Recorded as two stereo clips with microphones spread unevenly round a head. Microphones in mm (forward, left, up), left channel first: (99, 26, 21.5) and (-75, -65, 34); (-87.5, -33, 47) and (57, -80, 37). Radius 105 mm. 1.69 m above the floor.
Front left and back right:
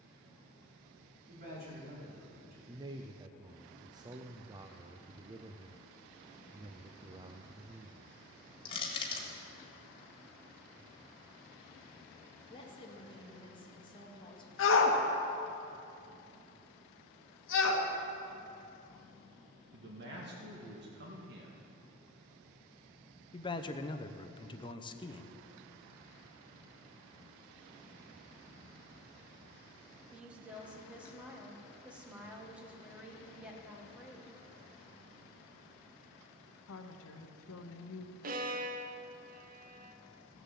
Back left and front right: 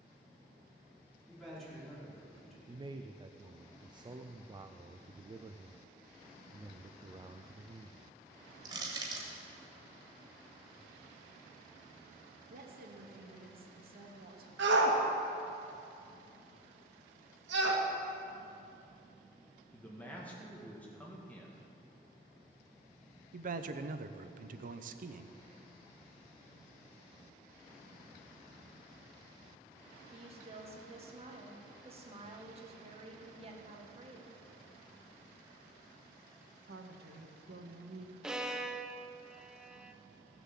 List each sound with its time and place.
1.3 s a man speaking: 110° right, 5.5 m
2.7 s a man speaking: 80° right, 0.6 m
8.7 s crushing: 10° left, 1.5 m
12.5 s a woman speaking: 40° right, 1.9 m
14.6 s a shout: 10° left, 1.5 m
19.7 s a man speaking: 120° right, 1.9 m
23.3 s a man speaking: 35° right, 0.7 m
30.1 s a woman speaking: 70° right, 2.0 m
36.7 s a woman speaking: 15° left, 1.0 m
38.2 s a violin: 105° right, 0.8 m